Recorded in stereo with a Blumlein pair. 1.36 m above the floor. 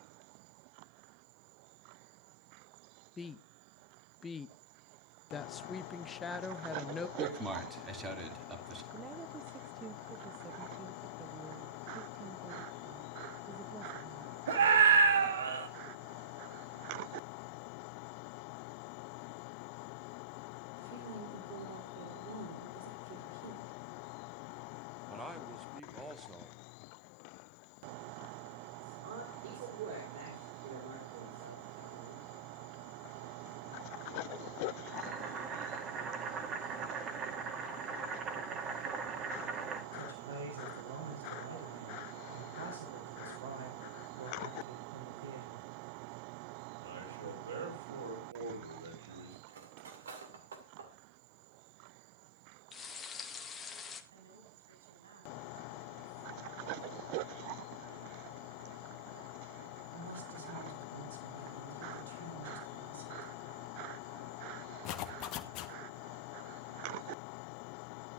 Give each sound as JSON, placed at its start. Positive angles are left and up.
{"t": 3.2, "sound": "a woman speaking", "azimuth_deg": 15, "distance_m": 0.8}
{"t": 7.2, "sound": "a man speaking", "azimuth_deg": -15, "distance_m": 3.0}
{"t": 8.9, "sound": "a woman speaking", "azimuth_deg": -20, "distance_m": 0.7}
{"t": 14.5, "sound": "a scream", "azimuth_deg": -65, "distance_m": 2.0}
{"t": 20.8, "sound": "a woman speaking", "azimuth_deg": -50, "distance_m": 4.0}
{"t": 25.1, "sound": "a man speaking", "azimuth_deg": -10, "distance_m": 1.6}
{"t": 28.8, "sound": "a man speaking", "azimuth_deg": -60, "distance_m": 4.5}
{"t": 34.9, "sound": "boiling", "azimuth_deg": -30, "distance_m": 2.5}
{"t": 39.9, "sound": "a man speaking", "azimuth_deg": -65, "distance_m": 3.5}
{"t": 46.8, "sound": "a man speaking", "azimuth_deg": -65, "distance_m": 4.5}
{"t": 49.5, "sound": "cutlery clinking", "azimuth_deg": -65, "distance_m": 2.0}
{"t": 52.7, "sound": "frying", "azimuth_deg": 20, "distance_m": 1.8}
{"t": 54.1, "sound": "a woman speaking", "azimuth_deg": -70, "distance_m": 7.5}
{"t": 59.9, "sound": "a woman speaking", "azimuth_deg": -65, "distance_m": 4.5}
{"t": 64.8, "sound": "a zipper", "azimuth_deg": 40, "distance_m": 1.4}